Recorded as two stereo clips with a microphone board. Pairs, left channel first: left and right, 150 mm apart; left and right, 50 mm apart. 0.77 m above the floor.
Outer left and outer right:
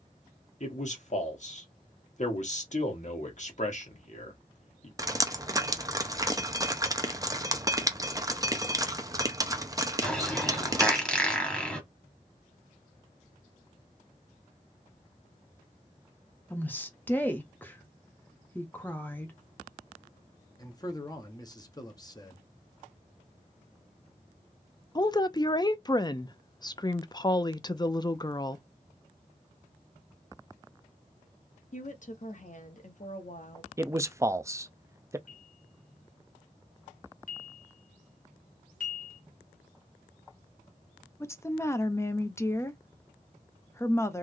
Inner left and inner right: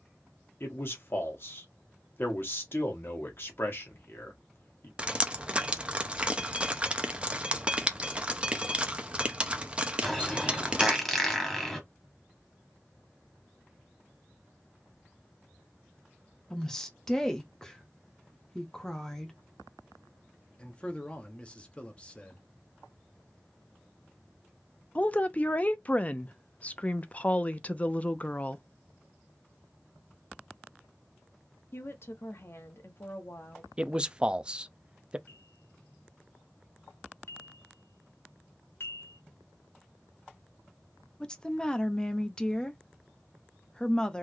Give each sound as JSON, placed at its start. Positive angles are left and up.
{"t": 0.6, "sound": "a man speaking", "side_deg": 50, "distance_m": 1.7}
{"t": 5.0, "sound": "dripping", "side_deg": -25, "distance_m": 0.8}
{"t": 10.0, "sound": "a bird", "side_deg": 5, "distance_m": 1.8}
{"t": 16.5, "sound": "a woman speaking", "side_deg": 10, "distance_m": 1.1}
{"t": 20.6, "sound": "a man speaking", "side_deg": 25, "distance_m": 1.1}
{"t": 24.9, "sound": "a woman speaking", "side_deg": 30, "distance_m": 0.5}
{"t": 31.7, "sound": "a woman speaking", "side_deg": 55, "distance_m": 1.1}
{"t": 33.8, "sound": "a man speaking", "side_deg": -20, "distance_m": 0.5}
{"t": 35.3, "sound": "a bell", "side_deg": 60, "distance_m": 1.6}
{"t": 41.2, "sound": "a woman speaking", "side_deg": 15, "distance_m": 0.7}